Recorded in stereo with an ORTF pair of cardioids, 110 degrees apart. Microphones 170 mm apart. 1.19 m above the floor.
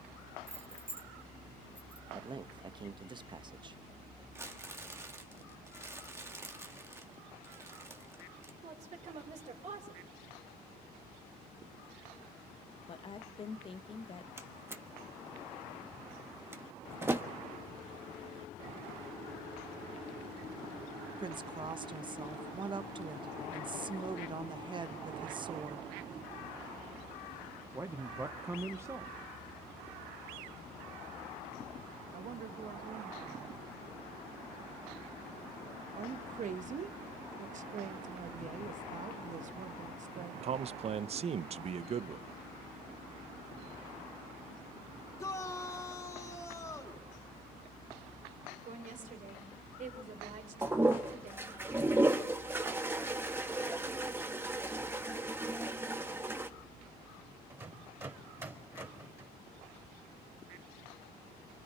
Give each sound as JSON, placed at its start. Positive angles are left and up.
{"t": 0.5, "sound": "keys jangling", "azimuth_deg": -15, "distance_m": 1.3}
{"t": 2.1, "sound": "a man speaking", "azimuth_deg": -25, "distance_m": 1.0}
{"t": 4.3, "sound": "crumpling", "azimuth_deg": -15, "distance_m": 1.7}
{"t": 8.6, "sound": "a woman speaking", "azimuth_deg": -45, "distance_m": 4.0}
{"t": 12.9, "sound": "a woman speaking", "azimuth_deg": 35, "distance_m": 1.0}
{"t": 14.4, "sound": "a door slam", "azimuth_deg": -15, "distance_m": 1.3}
{"t": 21.2, "sound": "a woman speaking", "azimuth_deg": -25, "distance_m": 1.1}
{"t": 27.7, "sound": "a man speaking", "azimuth_deg": -15, "distance_m": 0.6}
{"t": 32.1, "sound": "a woman speaking", "azimuth_deg": -70, "distance_m": 1.8}
{"t": 36.0, "sound": "a woman speaking", "azimuth_deg": -45, "distance_m": 1.1}
{"t": 40.4, "sound": "a man speaking", "azimuth_deg": -35, "distance_m": 0.6}
{"t": 45.2, "sound": "a shout", "azimuth_deg": 20, "distance_m": 2.5}
{"t": 48.6, "sound": "a woman speaking", "azimuth_deg": -50, "distance_m": 4.0}
{"t": 50.6, "sound": "a toilet flushing", "azimuth_deg": -15, "distance_m": 1.0}
{"t": 57.5, "sound": "a rattle", "azimuth_deg": -15, "distance_m": 3.5}